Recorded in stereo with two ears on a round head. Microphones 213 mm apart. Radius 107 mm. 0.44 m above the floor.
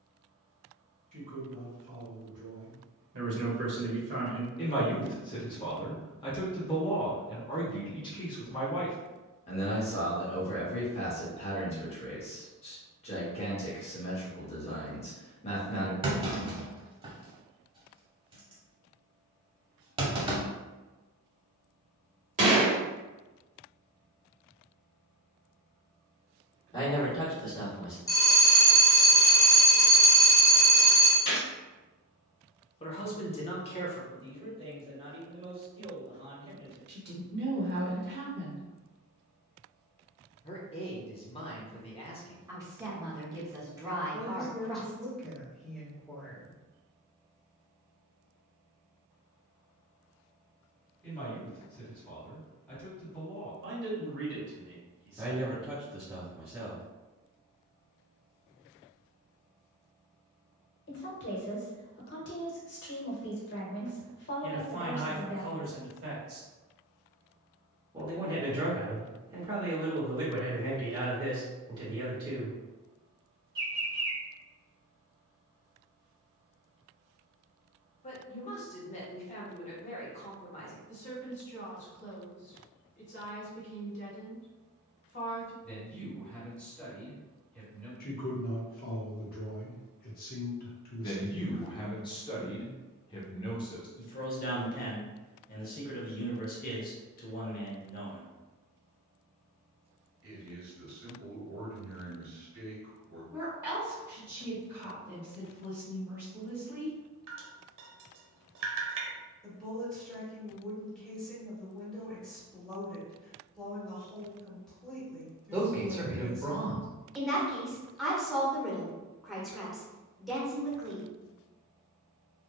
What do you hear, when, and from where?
1.1 s a man speaking: 35° right (ahead or behind), 1.6 m
3.1 s a man speaking: 55° right (ahead or behind), 1.4 m
4.6 s a man speaking: 20° left (ahead or behind), 0.9 m
9.5 s a man speaking: 30° left (ahead or behind), 1.2 m
16.0 s a clunk: 25° right (ahead or behind), 0.8 m
22.4 s a gunshot: 35° right (ahead or behind), 1.6 m
26.7 s a man speaking: 25° left (ahead or behind), 1.7 m
28.1 s a bell: 15° left (ahead or behind), 0.6 m
31.2 s a gunshot: 30° left (ahead or behind), 1.3 m
32.8 s a man speaking: 25° left (ahead or behind), 0.8 m
34.1 s a man speaking: 25° right (ahead or behind), 1.9 m
36.9 s a woman speaking: 50° right (ahead or behind), 1.2 m
40.4 s a man speaking: 25° left (ahead or behind), 0.9 m
42.5 s a woman speaking: 15° right (ahead or behind), 1.0 m
44.1 s a woman speaking: centre (ahead or behind), 1.0 m
51.0 s a man speaking: 5° left (ahead or behind), 2.0 m
53.6 s a man speaking: 55° right (ahead or behind), 1.7 m
55.2 s a man speaking: 25° right (ahead or behind), 1.5 m
60.9 s a woman speaking: 55° left (ahead or behind), 1.3 m
64.4 s a man speaking: 65° right (ahead or behind), 1.9 m
67.9 s a man speaking: 20° right (ahead or behind), 1.1 m
73.5 s a bird: 20° right (ahead or behind), 1.2 m
78.0 s a woman speaking: 30° left (ahead or behind), 1.0 m
80.9 s a woman speaking: 50° left (ahead or behind), 1.6 m
85.6 s a man speaking: 5° left (ahead or behind), 1.5 m
88.0 s a man speaking: 40° left (ahead or behind), 1.0 m
91.0 s a man speaking: 20° left (ahead or behind), 0.7 m
94.0 s a man speaking: 40° left (ahead or behind), 1.1 m
100.2 s a man speaking: 65° right (ahead or behind), 1.9 m
103.3 s a woman speaking: 20° right (ahead or behind), 1.8 m
107.3 s dripping: 55° right (ahead or behind), 0.6 m
109.4 s a woman speaking: 5° left (ahead or behind), 1.6 m
115.5 s a man speaking: 10° right (ahead or behind), 1.2 m
117.2 s a woman speaking: centre (ahead or behind), 1.1 m